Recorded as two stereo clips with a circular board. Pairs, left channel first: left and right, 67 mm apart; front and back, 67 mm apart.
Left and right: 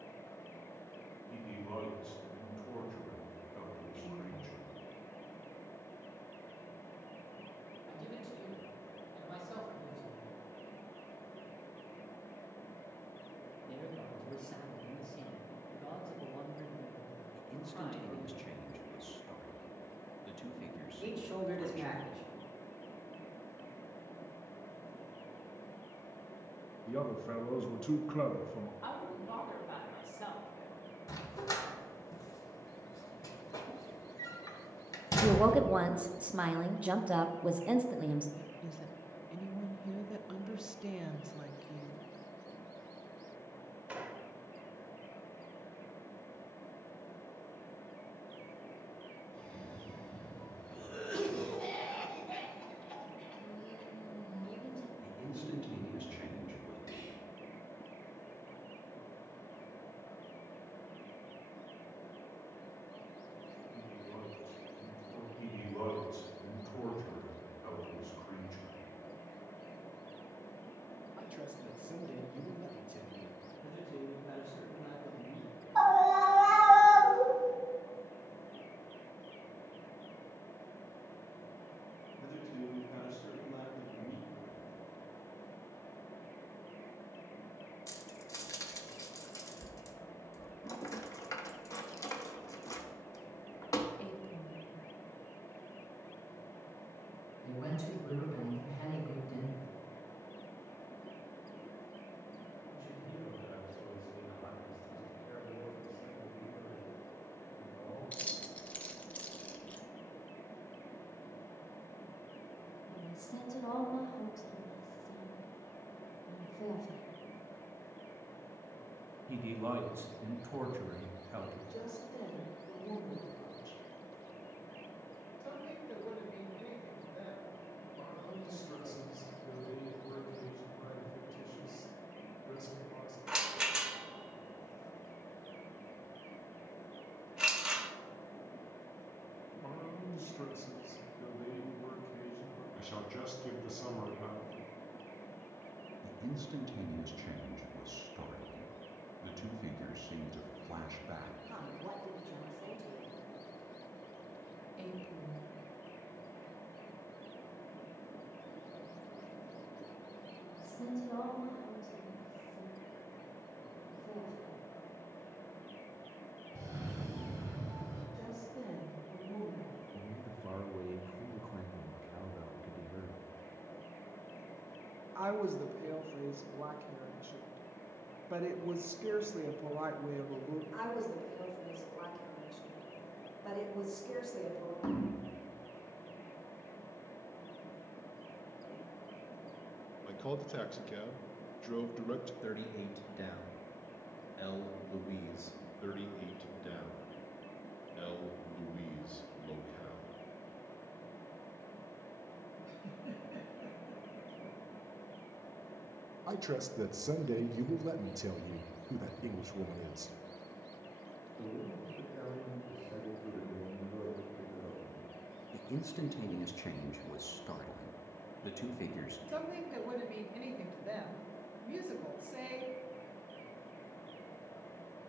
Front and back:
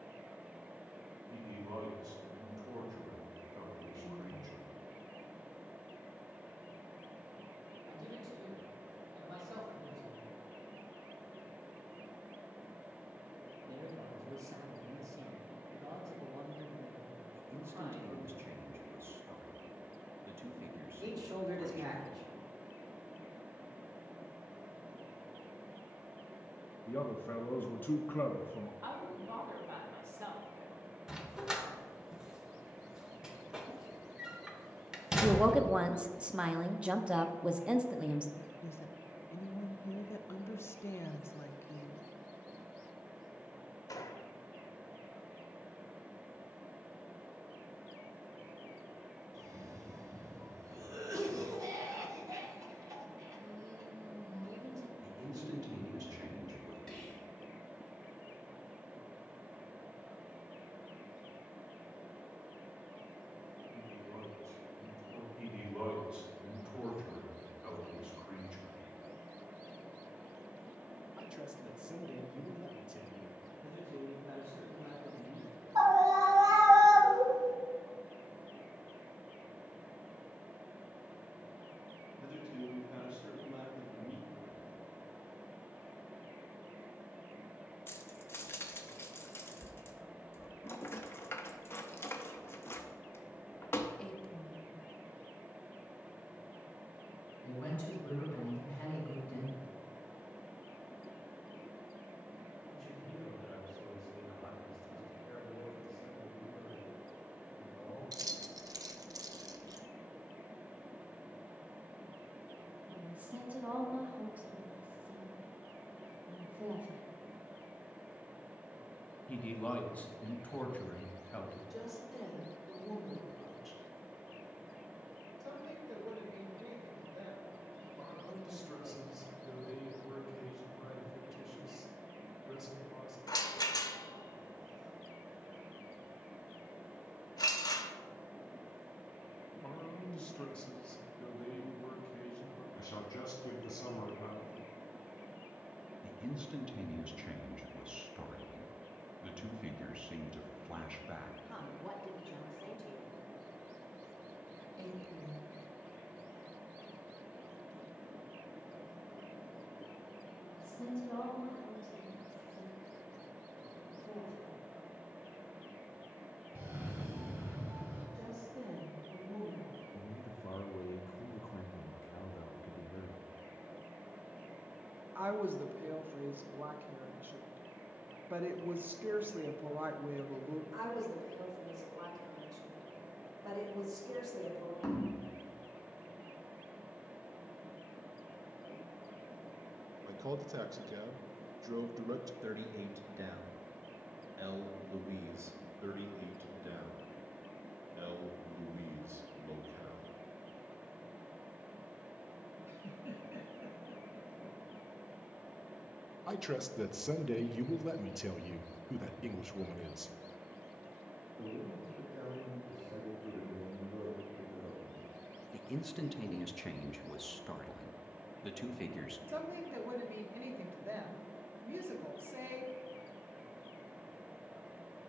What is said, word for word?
He delights in torturing helpless creatures. I did it too, and myself included. Their gods were silent and the same, gods of the wandering people. Instantaneous change was startled. The two figures each shouldered his package. The other fellows were too clever for me. I wouldn't bother about it myself. He awoke at once, smiling, jumped up, was instantly himself. Is there anyone here that understands like you? The instantaneous change was He delights in torturing helpless creatures. I trust that someday you will let me tame you. Hesitating about a certain lack of meaning. Hitherto, we've had a certain lack of meat. Eight point. They went to Burbank and had a good dinner. What you knew about our source in August is to carry over the summer here and, and go? I expected all my hopes of electricity on filter. He delights in torturing helpless. Just then, the woman approached. Some think there wouldn't be anything to them. My own distresses filled in were occasioned by a fictitious reciprocity. My own distresses filled in were occasioned by... I shall just give the summer a bath. The instantaneous change was startling. The two figures seemed to flash back. Come, what did John say to you? Eight point. I centered all my hopes of electricity on filter. Just then, the woman approached. Only the faraway, cool clank of a cowbell could be heard. I was the pale-faced, black-haired chick, but it was scarcely a polite way of alluding. I was the pale-faced, black-haired chick, but it was scarcely a polite. I called the taxicab, drove direct to thirty-eight down. L. Louise. thirty-eight down. L. Louise locale. I trust that someday you will let me tell you who that English woman is. The woman hospitality decided to remain loyal to the locals. The instantaneous change was startling. The two figures. Some think that wouldn't mean anything to them. Musical, say,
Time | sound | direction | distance
1.3 | a man speaking | 170° left | 1.8 m
3.9 | a woman speaking | 35° left | 3.5 m
7.9 | a man speaking | straight behind | 2.5 m
13.7 | a man speaking | 165° left | 1.5 m
17.3 | a man speaking | 175° left | 0.8 m
21.0 | a man speaking | 170° right | 2.5 m
26.9 | a man speaking | 20° left | 0.6 m
28.8 | a woman speaking | 140° left | 1.8 m
31.1 | a dog barking | 100° left | 0.9 m
35.2 | a woman speaking | 125° right | 0.6 m
38.4 | a woman speaking | 15° right | 0.5 m
43.9 | a gunshot | 20° right | 0.7 m
49.3 | a cough | 165° left | 1.6 m
55.0 | a man speaking | 160° right | 2.5 m
56.9 | whispering | 80° left | 2 m
63.7 | a man speaking | 145° left | 2 m
65.4 | a man speaking | 105° left | 2.5 m
71.2 | a man speaking | 125° right | 0.8 m
73.6 | a man speaking | 140° left | 1.5 m
75.8 | a scream | 175° right | 1.7 m
82.2 | a man speaking | 110° left | 1.8 m
87.9 | keys jangling | 55° left | 0.7 m
94.0 | a woman speaking | 65° left | 0.7 m
97.4 | a woman speaking | 65° left | 4 m
102.7 | a man speaking | 80° left | 4 m
108.1 | keys jangling | 160° left | 0.5 m
112.9 | a woman speaking | 115° left | 1.4 m
119.3 | a man speaking | 60° right | 0.9 m
121.7 | a woman speaking | 90° left | 2 m
125.4 | a woman speaking | 160° left | 3 m
128.0 | a man speaking | 95° left | 2.0 m
133.3 | a rattle | 10° right | 0.7 m
139.6 | a man speaking | 65° left | 0.8 m
142.8 | a man speaking | 10° left | 1.6 m
146.0 | a man speaking | 105° right | 0.9 m
151.4 | a woman speaking | 110° right | 0.8 m
154.8 | a woman speaking | 160° right | 1.1 m
160.4 | a woman speaking | 75° left | 3 m
166.6 | a cough | 135° right | 2.5 m
168.1 | a woman speaking | straight behind | 1.9 m
169.9 | a man speaking | 20° right | 0.5 m
175.2 | a woman speaking | 130° right | 0.6 m
180.7 | a woman speaking | 175° left | 2 m
184.8 | knocking | 95° left | 2 m
190.1 | a man speaking | 170° left | 0.5 m
192.4 | a man speaking | 140° left | 0.8 m
195.8 | a man speaking | 155° left | 1.0 m
202.7 | a giggle | 130° right | 2.5 m
206.3 | a man speaking | 95° right | 0.5 m
211.4 | a man speaking | 160° right | 1.3 m
215.5 | a man speaking | 85° left | 0.6 m
219.3 | a woman speaking | 145° right | 1.0 m